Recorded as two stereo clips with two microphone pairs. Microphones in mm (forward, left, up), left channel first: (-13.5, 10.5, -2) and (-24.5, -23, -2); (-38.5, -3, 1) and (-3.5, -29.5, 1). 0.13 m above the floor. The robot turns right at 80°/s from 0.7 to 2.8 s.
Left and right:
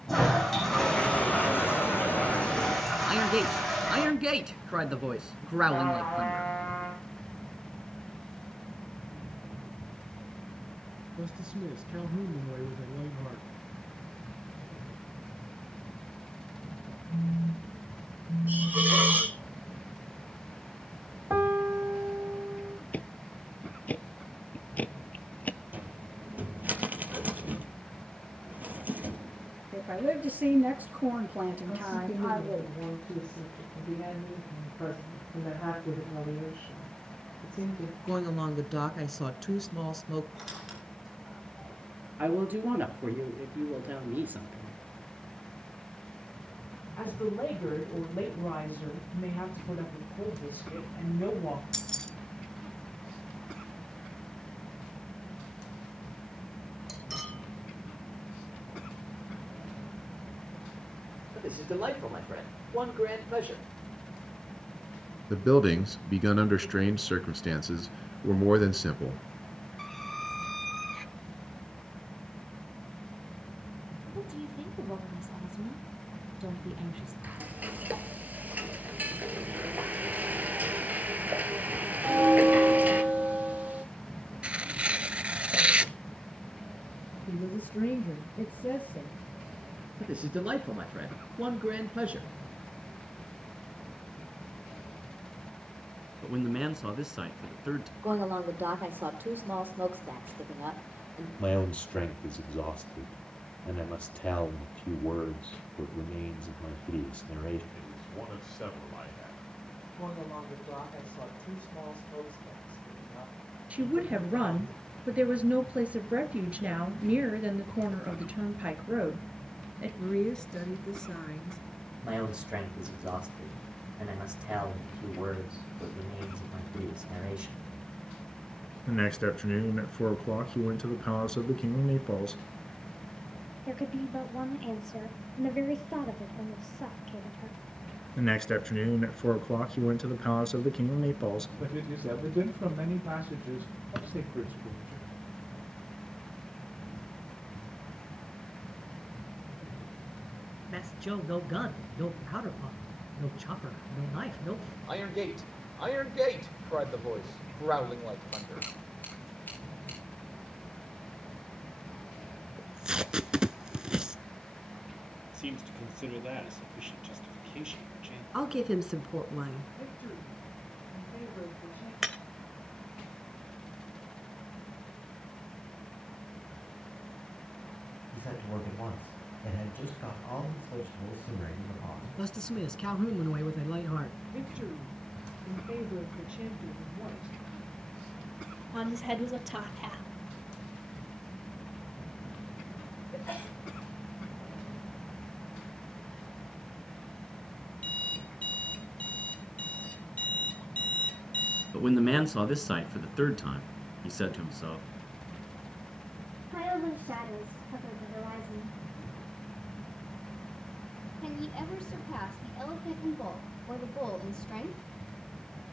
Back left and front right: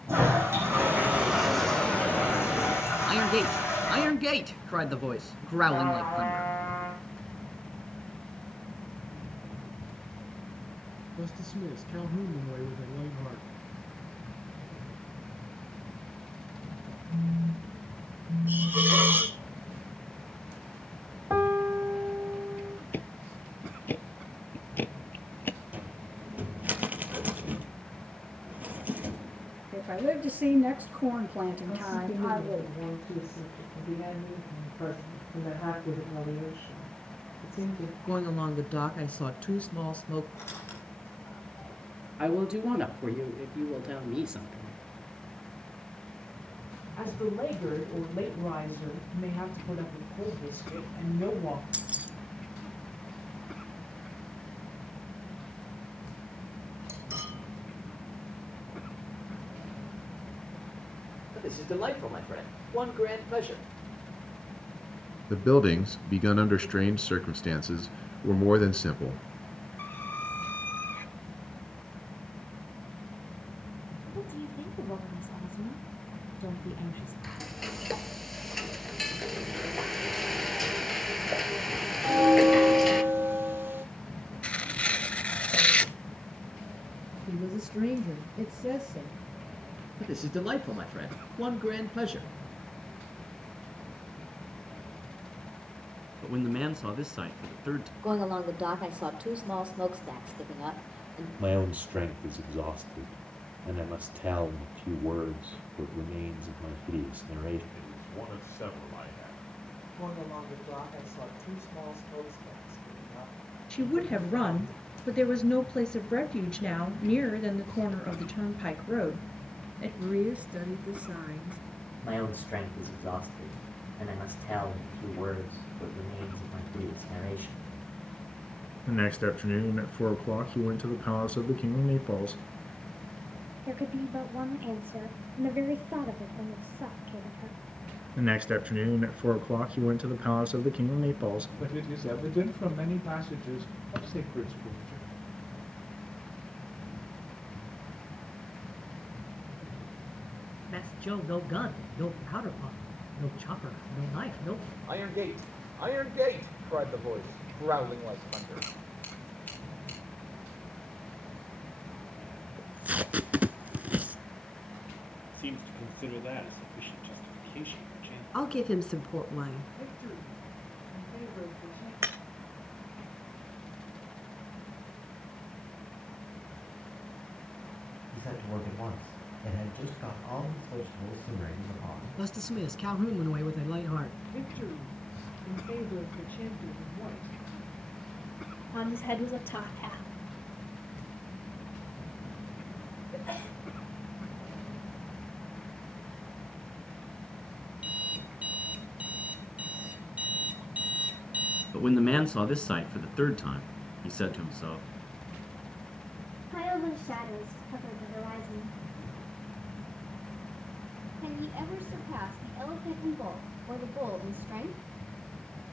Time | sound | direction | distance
0.1 | a toilet flushing | 10° right | 8.5 m
3.1 | a man speaking | 125° right | 1.1 m
5.7 | a trumpet | 130° left | 10 m
11.2 | a man speaking | 145° right | 1.5 m
17.1 | a phone buzzing | 20° right | 2.5 m
18.5 | a hiss | 75° right | 1.8 m
21.3 | a piano | 80° right | 1.1 m
22.9 | ticking | 115° left | 0.5 m
25.7 | a cupboard door | 80° right | 2.5 m
29.7 | a woman speaking | 80° right | 2.5 m
31.6 | a woman speaking | 135° left | 6 m
38.0 | a woman speaking | 150° left | 1.3 m
40.4 | a squeak | 165° left | 8 m
42.2 | a woman speaking | 100° right | 3 m
47.0 | a woman speaking | 105° left | 7.5 m
51.7 | keys jangling | 10° left | 1.0 m
56.9 | cutlery clinking | 25° right | 4 m
61.4 | a man speaking | 155° right | 7 m
65.3 | a man speaking | 175° left | 1.1 m
69.8 | a squeak | 155° left | 0.6 m
74.2 | a woman speaking | 175° right | 3 m
77.2 | frying | 130° right | 1.9 m
82.0 | a bell | 70° right | 2 m
84.4 | tearing paper | 155° right | 0.5 m
87.3 | a woman speaking | 50° left | 2.5 m
90.0 | a man speaking | 105° right | 1.9 m
96.2 | a man speaking | 65° right | 1.2 m
98.0 | a woman speaking | 95° right | 4 m
101.4 | a man speaking | 20° left | 3.5 m
107.7 | a man speaking | 150° left | 7 m
110.0 | a woman speaking | 125° left | 7.5 m
113.7 | a woman speaking | 145° right | 2.5 m
120.0 | a woman speaking | 10° left | 2 m
122.0 | a man speaking | 170° right | 7 m
128.9 | a man speaking | 125° left | 1.3 m
133.7 | a woman speaking | 5° right | 2.5 m
138.2 | a man speaking | 5° left | 1.3 m
141.6 | a man speaking | 145° right | 4.5 m
143.9 | a drawer | 55° right | 0.9 m
150.7 | a man speaking | 170° left | 1.6 m
154.9 | a man speaking | 25° right | 4 m
158.3 | scissors | 105° left | 8 m
162.6 | tape being pulled | 60° right | 0.5 m
165.3 | a man speaking | 175° right | 3 m
168.3 | a woman speaking | 165° right | 1.5 m
169.8 | a woman speaking | 100° left | 8.5 m
172.0 | breaking glass | 25° right | 1.7 m
178.1 | a man speaking | 90° left | 8 m
182.2 | a man speaking | 85° left | 1.4 m
184.3 | a woman speaking | 165° right | 4 m
188.7 | a woman speaking | 170° left | 2.5 m
193.1 | a sneeze | 100° left | 9 m
197.8 | an alarm clock | 25° left | 1.7 m
201.7 | a man speaking | 155° left | 1.6 m
206.5 | a woman speaking | 150° right | 6 m
211.2 | a woman speaking | straight ahead | 3.5 m